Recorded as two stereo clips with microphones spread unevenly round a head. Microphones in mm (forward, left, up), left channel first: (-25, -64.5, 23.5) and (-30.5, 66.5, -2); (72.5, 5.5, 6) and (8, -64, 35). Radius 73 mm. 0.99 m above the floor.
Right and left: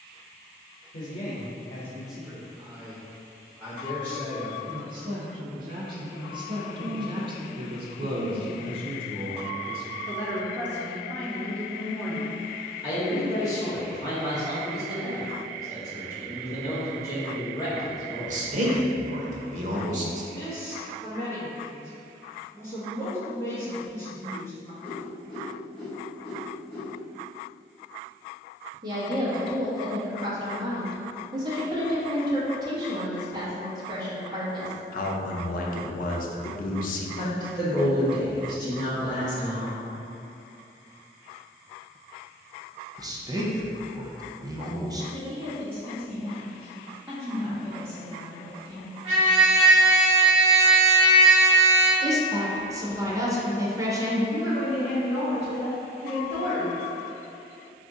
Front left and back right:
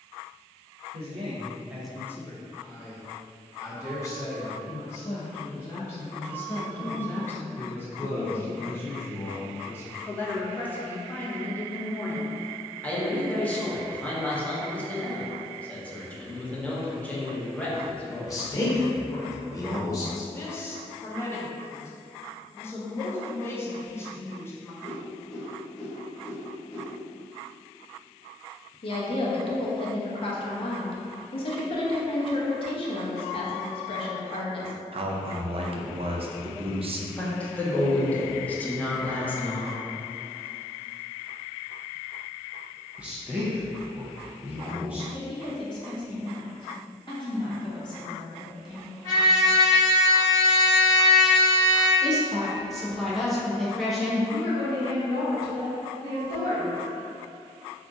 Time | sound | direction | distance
0.9 | a man speaking | 110° right | 0.9 m
2.6 | a man speaking | 5° right | 1.7 m
4.7 | a woman speaking | 75° left | 0.7 m
6.1 | a woman speaking | 90° left | 0.8 m
7.6 | a man speaking | 95° left | 0.6 m
10.1 | a woman speaking | straight ahead | 1.0 m
12.8 | a man speaking | 20° right | 1.2 m
18.3 | a man speaking | 95° left | 0.8 m
20.3 | a woman speaking | 10° right | 1.2 m
24.8 | a whoosh | 5° right | 1.8 m
28.8 | a woman speaking | 30° left | 0.9 m
34.9 | a man speaking | 105° right | 0.5 m
37.2 | a woman speaking | 20° right | 1.0 m
43.0 | a man speaking | 140° left | 0.7 m
45.1 | a woman speaking | 25° left | 1.7 m
49.0 | a trumpet | 10° left | 1.8 m
52.0 | a woman speaking | 110° left | 0.8 m
54.3 | a woman speaking | 20° left | 1.4 m